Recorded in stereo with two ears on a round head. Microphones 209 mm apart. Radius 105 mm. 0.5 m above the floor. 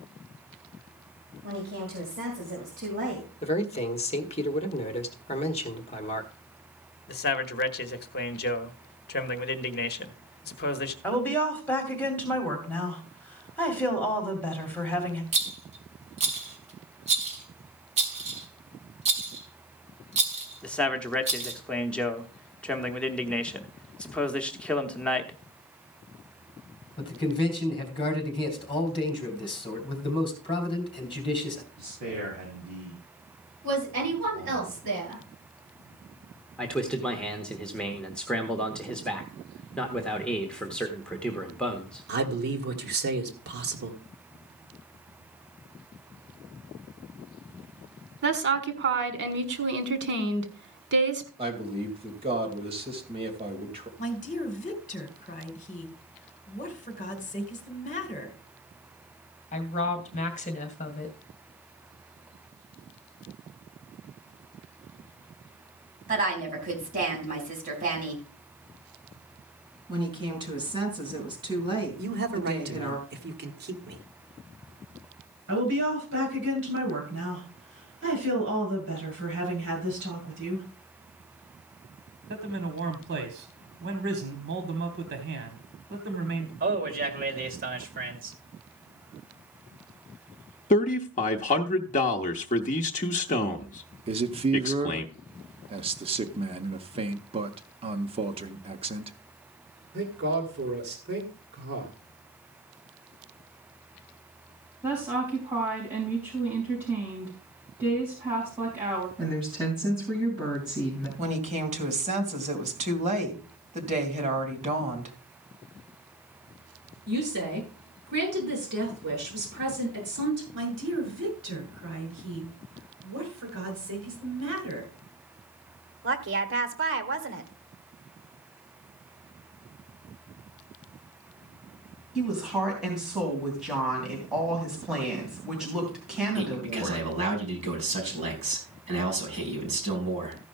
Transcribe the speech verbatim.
When he came to his senses, it was too late. The very things Saint Peter would have noticed are mentioned by Mark. The savage wretches, exclaimed Joe, trembling with indignation. Suppose they should... I will be off back again to my work now. I feel all the better for having it. The savage wretches, exclaimed Joe, trembling with indignation. Suppose they should kill him tonight. But the convention have guarded against all danger of this sort with the most provident and judicious... Spare indeed. Was anyone else there? I twisted my hands in his mane and scrambled onto his back, not without aid from certain protuberant bones. I believe what you say is possible. Thus occupied and mutually entertained, days... I believed that God would assist me if I would try. My dear Victor, cried he, what for God's sake is the matter? I robbed Maxineff of it. But I never could stand my sister Fanny. When he came to his senses, it was too late. You have a right to know if you can keep me. I will be off back again to my work now. I feel all the better for having had this talk with you. Set them in a warm place. When risen, mold them up with the hand. Let them remain... Oh, ejaculated the astonished friends. Thirty-five hundred dollars for these two stones. Is it fever? Exclaimed. Asked the sick man in a faint but unfaltering accent. Thank God for us, thank God. Thus occupied and mutually entertained, days passed like hours. And there's ten cents for your bird seed. When he came to his senses, it was too late. The day had already dawned. You say, granted this death wish was present at some time. My dear Victor, cried he, what for God's sake is the matter? Lucky I passed by it, wasn't it? He was heart and soul with John in all his plans, which looked Canada. Because I have allowed you to go to such lengths, and I also hate you and still more.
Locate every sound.
1.4 s a woman speaking: 45° right (ahead or behind), 2.5 m; by 3.3 s 35° right (ahead or behind), 3.5 m
3.4 s a man speaking: 25° left (ahead or behind), 1.4 m
7.1 s a man speaking: 45° left (ahead or behind), 1.0 m
11.0 s a woman speaking: 10° left (ahead or behind), 3 m
15.3 s a rattle: 30° right (ahead or behind), 3 m
20.6 s a man speaking: 5° left (ahead or behind), 0.9 m
27.0 s a man speaking: 20° left (ahead or behind), 3.5 m
31.8 s a man speaking: 45° right (ahead or behind), 3.5 m
33.6 s a woman speaking: 60° right (ahead or behind), 9.5 m
36.6 s a man speaking: 5° left (ahead or behind), 1.0 m
42.1 s a man speaking: 45° right (ahead or behind), 2.0 m
48.2 s a woman speaking: 50° right (ahead or behind), 1.6 m
51.4 s a man speaking: 25° right (ahead or behind), 2.5 m
54.0 s a woman speaking: 35° left (ahead or behind), 2 m
59.5 s a woman speaking: 30° left (ahead or behind), 2 m
66.1 s a woman speaking: 35° right (ahead or behind), 4.5 m
69.9 s a woman speaking: 20° right (ahead or behind), 4.5 m
72.0 s a man speaking: 45° right (ahead or behind), 1.5 m
75.5 s a woman speaking: 60° right (ahead or behind), 10 m
82.3 s a man speaking: 50° right (ahead or behind), 1.4 m
86.6 s a man speaking: 40° right (ahead or behind), 2.5 m
90.7 s a man speaking: 30° left (ahead or behind), 0.8 m
94.1 s a man speaking: 25° right (ahead or behind), 0.7 m
99.9 s a man speaking: 45° right (ahead or behind), 2 m
104.8 s a woman speaking: 15° right (ahead or behind), 4.5 m
109.2 s a woman speaking: 20° right (ahead or behind), 4 m
111.2 s a woman speaking: 30° right (ahead or behind), 2.5 m
117.1 s a woman speaking: 45° right (ahead or behind), 7.5 m
120.5 s a woman speaking: 55° right (ahead or behind), 7 m
126.0 s a woman speaking: 55° right (ahead or behind), 1.5 m
132.2 s a woman speaking: 5° right (ahead or behind), 3 m
136.3 s a man speaking: 30° right (ahead or behind), 5 m